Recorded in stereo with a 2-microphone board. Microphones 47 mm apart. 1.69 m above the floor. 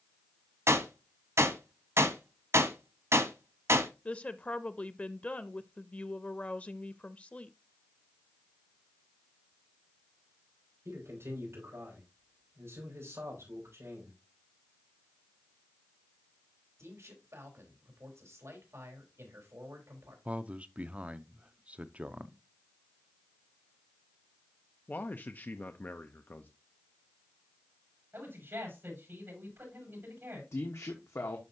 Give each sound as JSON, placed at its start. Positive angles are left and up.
{"t": 0.7, "sound": "a gunshot", "side_deg": -70, "distance_m": 1.0}
{"t": 4.0, "sound": "a woman speaking", "side_deg": 30, "distance_m": 0.5}
{"t": 10.8, "sound": "a man speaking", "side_deg": -65, "distance_m": 5.5}
{"t": 16.8, "sound": "a man speaking", "side_deg": -75, "distance_m": 3.5}
{"t": 20.2, "sound": "a man speaking", "side_deg": -30, "distance_m": 0.5}
{"t": 24.9, "sound": "a man speaking", "side_deg": 35, "distance_m": 0.6}
{"t": 28.1, "sound": "a man speaking", "side_deg": -50, "distance_m": 6.0}
{"t": 30.5, "sound": "a man speaking", "side_deg": 75, "distance_m": 1.1}